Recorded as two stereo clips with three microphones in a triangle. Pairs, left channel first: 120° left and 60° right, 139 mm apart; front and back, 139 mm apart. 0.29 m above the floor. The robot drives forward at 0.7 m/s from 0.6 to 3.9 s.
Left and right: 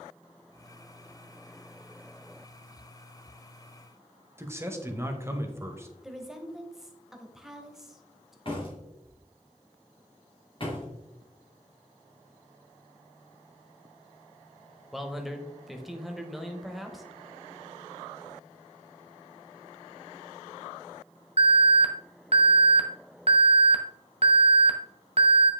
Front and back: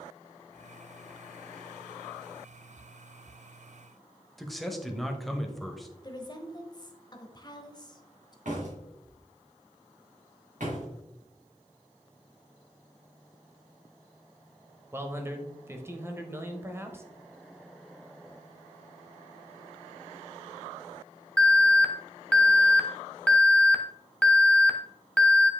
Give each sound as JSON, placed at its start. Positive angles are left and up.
{"t": 4.4, "sound": "a man speaking", "azimuth_deg": -90, "distance_m": 0.9}
{"t": 6.0, "sound": "a woman speaking", "azimuth_deg": 25, "distance_m": 1.1}
{"t": 8.4, "sound": "a door slam", "azimuth_deg": 170, "distance_m": 2.0}
{"t": 14.9, "sound": "a man speaking", "azimuth_deg": -150, "distance_m": 0.9}
{"t": 21.4, "sound": "an alarm", "azimuth_deg": -80, "distance_m": 1.0}